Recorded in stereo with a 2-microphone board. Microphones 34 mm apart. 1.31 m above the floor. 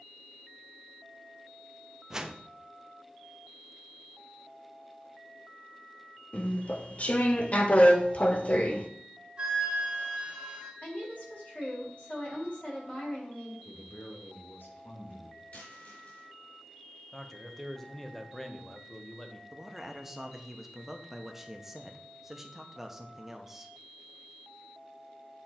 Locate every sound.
2.1 s a whoosh: 15° right (ahead or behind), 0.6 m
6.3 s chewing: 40° left (ahead or behind), 0.8 m
9.4 s a flute: 25° right (ahead or behind), 2.0 m
10.8 s a woman speaking: 45° left (ahead or behind), 3 m
13.7 s a man speaking: 85° left, 1.8 m
15.5 s a dropped coin: 45° left (ahead or behind), 4 m
17.1 s a man speaking: 10° left (ahead or behind), 1.0 m
19.5 s a man speaking: 10° right (ahead or behind), 1.0 m